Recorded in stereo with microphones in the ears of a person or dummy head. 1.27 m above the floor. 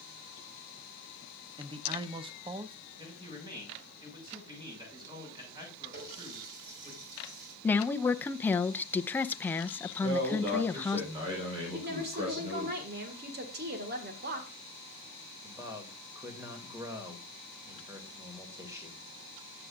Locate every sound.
1.6 s a man speaking: 20° right (ahead or behind), 0.7 m
3.0 s a man speaking: 20° right (ahead or behind), 5 m
5.9 s a running tap: 55° right (ahead or behind), 5 m
7.6 s a woman speaking: 5° left (ahead or behind), 0.6 m
10.0 s a man speaking: 25° right (ahead or behind), 4 m
11.7 s a woman speaking: 45° right (ahead or behind), 1.6 m
15.4 s a man speaking: 15° right (ahead or behind), 2.5 m